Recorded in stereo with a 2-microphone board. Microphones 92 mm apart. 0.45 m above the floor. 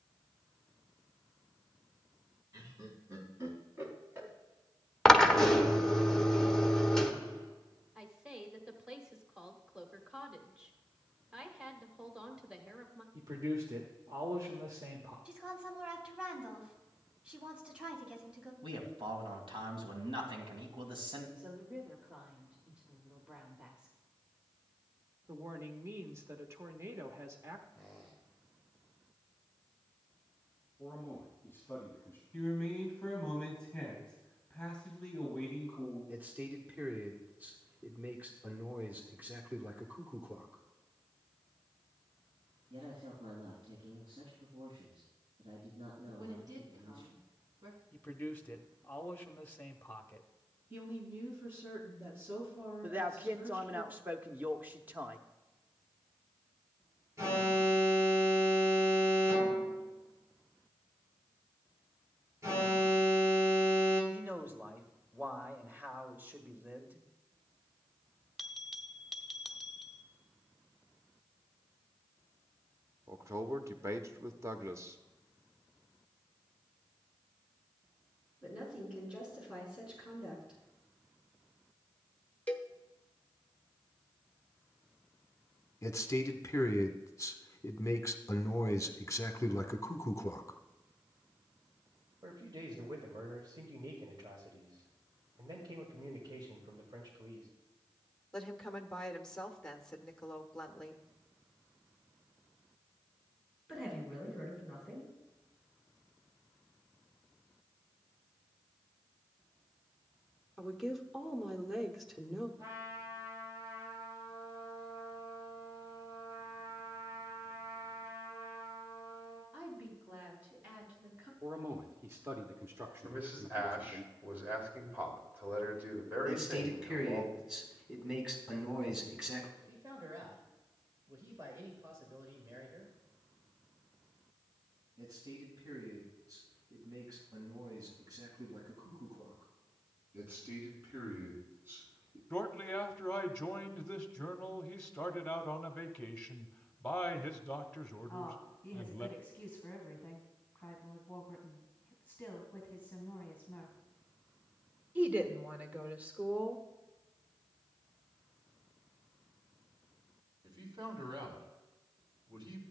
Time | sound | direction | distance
2.5 | laughter | 40° right (ahead or behind) | 4.5 m
5.0 | a drill | 5° left (ahead or behind) | 1.1 m
8.0 | a woman speaking | 10° right (ahead or behind) | 1.4 m
13.1 | a man speaking | 40° right (ahead or behind) | 1.3 m
15.2 | a woman speaking | 10° right (ahead or behind) | 2.5 m
18.6 | a man speaking | 75° right (ahead or behind) | 2.5 m
21.4 | a woman speaking | 15° right (ahead or behind) | 1.4 m
25.3 | a woman speaking | 35° right (ahead or behind) | 1.0 m
27.7 | a squeak | centre (ahead or behind) | 3.5 m
30.8 | a man speaking | 25° left (ahead or behind) | 4 m
32.3 | a man speaking | 10° left (ahead or behind) | 3.5 m
36.1 | a man speaking | 20° right (ahead or behind) | 1.2 m
42.7 | a man speaking | 75° right (ahead or behind) | 3.5 m
46.1 | a woman speaking | 45° right (ahead or behind) | 4.5 m
47.9 | a man speaking | 20° left (ahead or behind) | 0.8 m
50.7 | a woman speaking | 25° right (ahead or behind) | 4 m
52.8 | a man speaking | 20° right (ahead or behind) | 0.7 m
57.2 | an alarm | 35° right (ahead or behind) | 1.7 m
64.1 | a man speaking | 20° right (ahead or behind) | 1.5 m
68.4 | a bell | centre (ahead or behind) | 0.6 m
73.1 | a man speaking | 35° right (ahead or behind) | 0.9 m
78.4 | a woman speaking | 10° right (ahead or behind) | 5 m
82.5 | a cowbell | 15° left (ahead or behind) | 0.8 m
85.8 | a man speaking | 35° left (ahead or behind) | 0.8 m
92.2 | a man speaking | 60° right (ahead or behind) | 2 m
98.3 | a woman speaking | 5° left (ahead or behind) | 1.1 m
103.7 | a woman speaking | centre (ahead or behind) | 4 m
110.6 | a woman speaking | centre (ahead or behind) | 1.1 m
112.6 | a trumpet | 35° right (ahead or behind) | 5 m
119.5 | a woman speaking | 20° right (ahead or behind) | 4 m
121.4 | a man speaking | 30° right (ahead or behind) | 1.0 m
123.0 | a man speaking | 20° right (ahead or behind) | 2 m
126.2 | a man speaking | 10° right (ahead or behind) | 3.5 m
129.6 | a man speaking | 35° right (ahead or behind) | 1.7 m
135.0 | a man speaking | 45° right (ahead or behind) | 3 m
140.1 | a man speaking | 25° right (ahead or behind) | 4 m
142.3 | a man speaking | 10° left (ahead or behind) | 0.9 m
148.1 | a woman speaking | 20° left (ahead or behind) | 2.5 m
154.9 | a woman speaking | 20° right (ahead or behind) | 1.3 m
160.4 | a man speaking | 65° right (ahead or behind) | 3 m